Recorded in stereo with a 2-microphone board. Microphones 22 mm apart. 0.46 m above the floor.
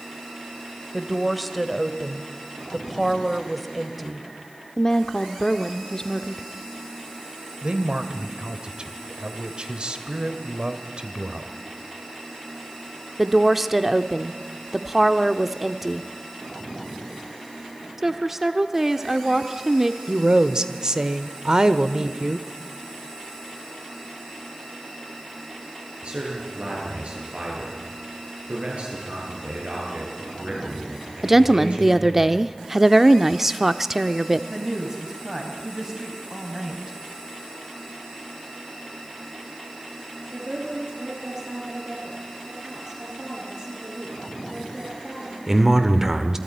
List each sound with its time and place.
0.9 s a woman speaking: centre (ahead or behind), 2.0 m
4.8 s a woman speaking: 25° left (ahead or behind), 1.0 m
7.6 s a man speaking: 45° right (ahead or behind), 2 m
13.2 s a woman speaking: 10° right (ahead or behind), 1.1 m
18.0 s a woman speaking: 20° right (ahead or behind), 1.0 m
20.1 s a woman speaking: 35° right (ahead or behind), 1.4 m
26.0 s a man speaking: 55° right (ahead or behind), 9.5 m
31.2 s a woman speaking: 15° right (ahead or behind), 0.7 m
34.5 s a woman speaking: 20° right (ahead or behind), 3.5 m
40.3 s a woman speaking: 30° right (ahead or behind), 9 m
45.5 s a man speaking: 25° right (ahead or behind), 1.8 m